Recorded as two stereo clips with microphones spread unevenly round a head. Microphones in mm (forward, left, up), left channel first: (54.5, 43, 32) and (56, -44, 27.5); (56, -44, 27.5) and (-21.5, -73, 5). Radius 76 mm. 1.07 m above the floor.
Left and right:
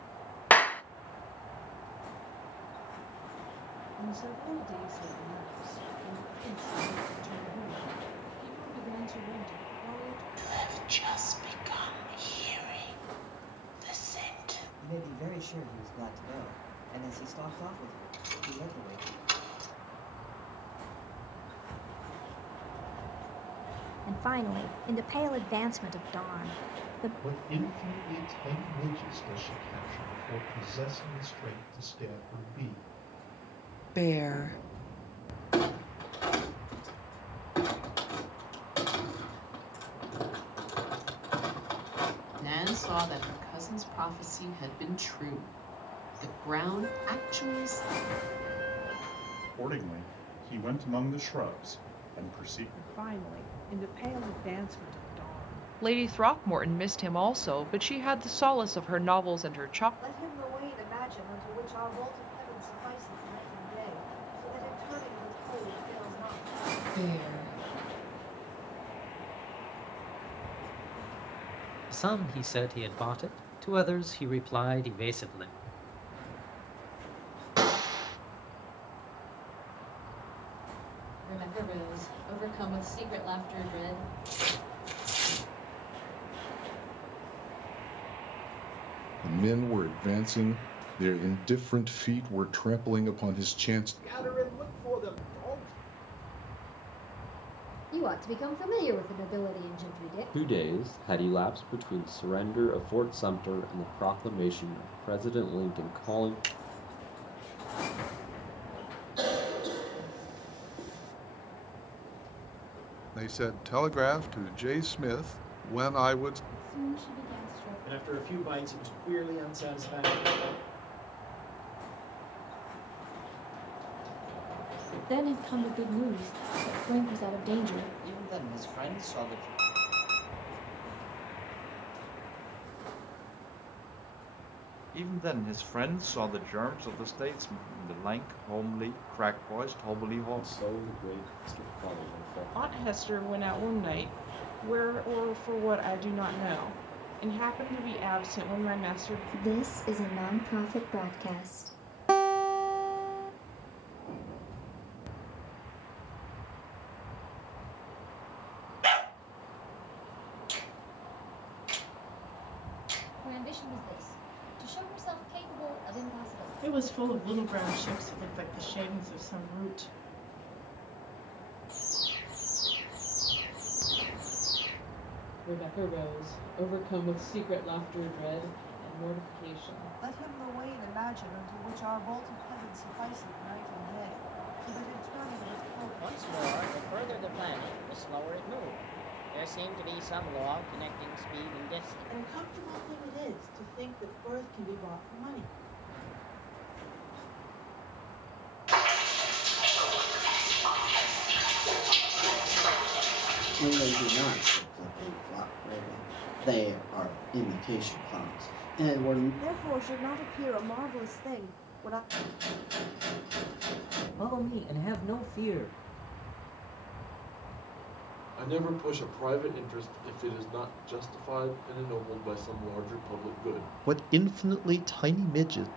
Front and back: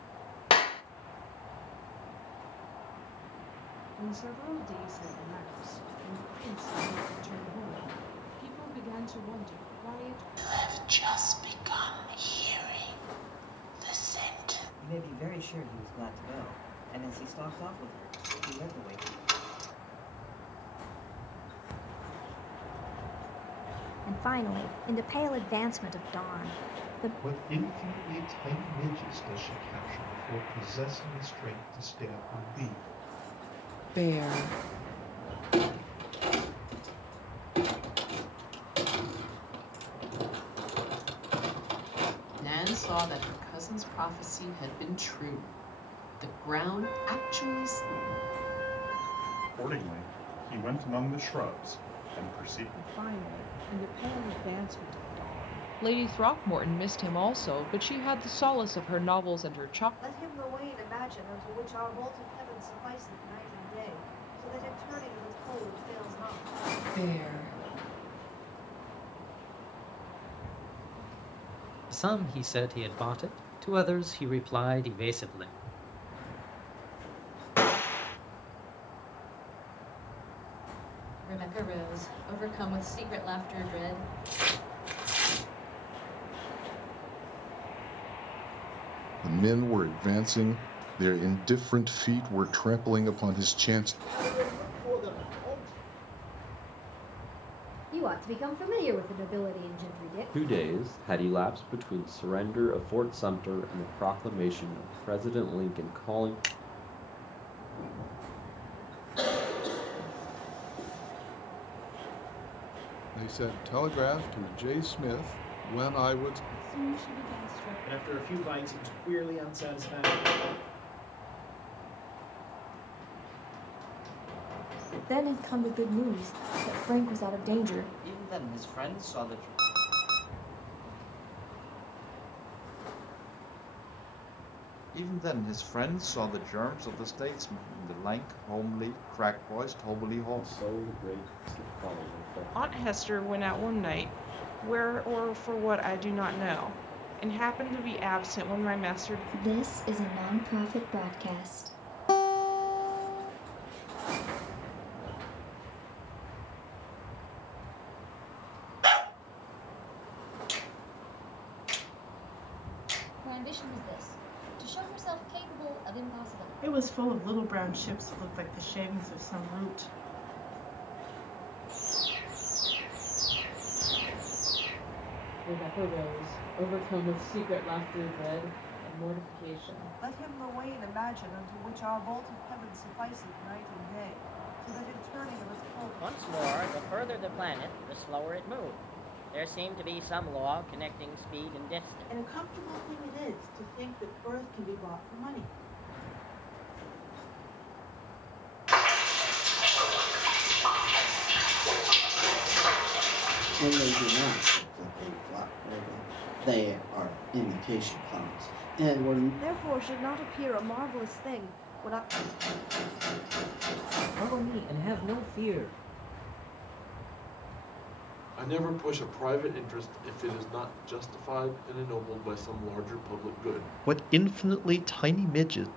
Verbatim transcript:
On several days had elapsed, and the prince had not returned home. People began to wonder why it I've just begun hearing the scent. You may be very sure he was glad to go, and as he stalked off with her, he led the way. And finally, in the pale advancement of dawn, the What infinitely tiny midges does she capture before possessing the strength to stab her bee? Bear. Nan saw that her cousin's prophecy had been true. The ground actually... Accordingly, he went among the shrubs and perceived... And finally, in the pale advancement of dawn... Lady Throckmorton missed him also, but she had the solace of her novels and her chocolate. Let him the way and imagine unto which our vault of heaven sufficeth night and day, so that in turning of its whole it fails not. Bear. To some he said he had bought it, to others he replied evasively. Rebecca rose, overcome with secret laughter dread. The men were advancing, their indifferent feet were trampling upon his chance. Gather and look for them, don't! You ought to become familiar with the nobility and gentry, Dick. Two days had elapsed between the surrender of Fort Sumter and the proclamation of President Lincoln calling... They said, telegraph to J. Smith when I would... Soon she began to struggle. And after a few bites, it was queerly unsatisfactory. Then had come the good news that Frank was out of danger. Even then, his friends saw the... Even then, his friends saw the germs of the statesman in the lank, homely, crack-voiced Hobley Hawk. So the great Mister Fothergill felt... Aunt Hester went out one night, where or for what I do not know, and happened to be absent when my master... This is a non-profit broadcast. Her ambition was this, to show herself capable of impossibilities. It was full of little brown ships that looked like the shavings of some root. Rebecca rose, overcome with secret laughter, dread, and mortification. Let him the way and imagine unto which our vault of heaven sufficeth night and day, so that in turning of its whole... Once more, the further the planet, the slower it moved. There seemed to be some law connecting speed and distance. And a comfortable thing it is to think that Earth can be bought for money. And they do not look like they flock bravely. They are imitation clowns, and were therefore should not appear a marvelous thing when I... Follow me and have no fear. I never push a private interest if it is not justified and ennobled by some larger public good. What infinitely tiny midget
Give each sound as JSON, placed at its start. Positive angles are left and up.
{"t": 0.5, "sound": "a clap", "azimuth_deg": 20, "distance_m": 0.7}
{"t": 4.0, "sound": "a woman speaking", "azimuth_deg": -75, "distance_m": 1.7}
{"t": 10.4, "sound": "whispering", "azimuth_deg": -130, "distance_m": 0.8}
{"t": 14.8, "sound": "a man speaking", "azimuth_deg": -45, "distance_m": 5.5}
{"t": 18.1, "sound": "keys jangling", "azimuth_deg": -70, "distance_m": 6.5}
{"t": 24.1, "sound": "a woman speaking", "azimuth_deg": -35, "distance_m": 0.7}
{"t": 27.2, "sound": "a man speaking", "azimuth_deg": -80, "distance_m": 4.0}
{"t": 34.0, "sound": "a woman speaking", "azimuth_deg": 75, "distance_m": 0.5}
{"t": 35.5, "sound": "a clunk", "azimuth_deg": 160, "distance_m": 1.9}
{"t": 42.4, "sound": "a woman speaking", "azimuth_deg": -35, "distance_m": 3.0}
{"t": 46.8, "sound": "a flute", "azimuth_deg": -60, "distance_m": 2.0}
{"t": 49.6, "sound": "a man speaking", "azimuth_deg": -45, "distance_m": 5.0}
{"t": 52.8, "sound": "a woman speaking", "azimuth_deg": -170, "distance_m": 1.0}
{"t": 55.8, "sound": "a woman speaking", "azimuth_deg": -10, "distance_m": 0.6}
{"t": 60.0, "sound": "a woman speaking", "azimuth_deg": -60, "distance_m": 4.0}
{"t": 67.0, "sound": "a woman speaking", "azimuth_deg": -45, "distance_m": 6.0}
{"t": 71.9, "sound": "a man speaking", "azimuth_deg": 165, "distance_m": 0.7}
{"t": 77.6, "sound": "a gunshot", "azimuth_deg": -45, "distance_m": 0.7}
{"t": 81.3, "sound": "a woman speaking", "azimuth_deg": -65, "distance_m": 6.5}
{"t": 84.2, "sound": "tearing paper", "azimuth_deg": -85, "distance_m": 1.9}
{"t": 89.2, "sound": "a man speaking", "azimuth_deg": -130, "distance_m": 0.7}
{"t": 94.0, "sound": "a man speaking", "azimuth_deg": 165, "distance_m": 1.9}
{"t": 97.9, "sound": "a woman speaking", "azimuth_deg": 145, "distance_m": 1.3}
{"t": 100.3, "sound": "a man speaking", "azimuth_deg": 120, "distance_m": 0.9}
{"t": 106.4, "sound": "scissors", "azimuth_deg": -65, "distance_m": 2.5}
{"t": 109.2, "sound": "a cough", "azimuth_deg": -60, "distance_m": 2.5}
{"t": 113.2, "sound": "a man speaking", "azimuth_deg": 5, "distance_m": 0.6}
{"t": 116.5, "sound": "a woman speaking", "azimuth_deg": -60, "distance_m": 5.5}
{"t": 117.8, "sound": "a man speaking", "azimuth_deg": -45, "distance_m": 3.0}
{"t": 119.6, "sound": "hammering", "azimuth_deg": -80, "distance_m": 2.5}
{"t": 125.1, "sound": "a woman speaking", "azimuth_deg": -110, "distance_m": 1.5}
{"t": 128.0, "sound": "a man speaking", "azimuth_deg": -50, "distance_m": 5.0}
{"t": 129.6, "sound": "an alarm clock", "azimuth_deg": -120, "distance_m": 1.5}
{"t": 134.9, "sound": "a man speaking", "azimuth_deg": -30, "distance_m": 1.2}
{"t": 140.4, "sound": "a man speaking", "azimuth_deg": 110, "distance_m": 1.9}
{"t": 142.6, "sound": "a woman speaking", "azimuth_deg": -80, "distance_m": 1.3}
{"t": 149.3, "sound": "a woman speaking", "azimuth_deg": 160, "distance_m": 1.5}
{"t": 152.1, "sound": "a guitar", "azimuth_deg": -15, "distance_m": 0.5}
{"t": 158.8, "sound": "a dog barking", "azimuth_deg": -120, "distance_m": 1.3}
{"t": 160.5, "sound": "a finger snap", "azimuth_deg": -65, "distance_m": 4.5}
{"t": 163.2, "sound": "a woman speaking", "azimuth_deg": -135, "distance_m": 1.6}
{"t": 166.6, "sound": "a woman speaking", "azimuth_deg": -100, "distance_m": 2.5}
{"t": 171.7, "sound": "an alarm", "azimuth_deg": 150, "distance_m": 3.0}
{"t": 175.5, "sound": "a woman speaking", "azimuth_deg": 130, "distance_m": 2.0}
{"t": 180.0, "sound": "a woman speaking", "azimuth_deg": -55, "distance_m": 6.5}
{"t": 186.0, "sound": "a man speaking", "azimuth_deg": -105, "distance_m": 0.8}
{"t": 192.1, "sound": "a woman speaking", "azimuth_deg": -50, "distance_m": 3.5}
{"t": 198.7, "sound": "dripping", "azimuth_deg": -80, "distance_m": 3.0}
{"t": 203.6, "sound": "a man speaking", "azimuth_deg": 145, "distance_m": 2.0}
{"t": 209.4, "sound": "a woman speaking", "azimuth_deg": -105, "distance_m": 0.7}
{"t": 212.1, "sound": "a gunshot", "azimuth_deg": -65, "distance_m": 4.0}
{"t": 214.2, "sound": "a man speaking", "azimuth_deg": 150, "distance_m": 1.5}
{"t": 218.4, "sound": "a man speaking", "azimuth_deg": -75, "distance_m": 3.5}
{"t": 223.9, "sound": "a man speaking", "azimuth_deg": -70, "distance_m": 0.7}